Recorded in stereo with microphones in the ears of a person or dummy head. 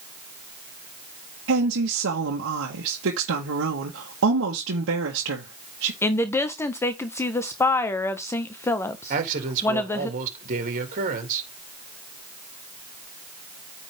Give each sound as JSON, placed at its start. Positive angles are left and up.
{"t": 1.5, "sound": "a woman speaking", "side_deg": -70, "distance_m": 1.7}
{"t": 6.0, "sound": "a woman speaking", "side_deg": 15, "distance_m": 1.5}
{"t": 9.1, "sound": "a man speaking", "side_deg": -40, "distance_m": 2.5}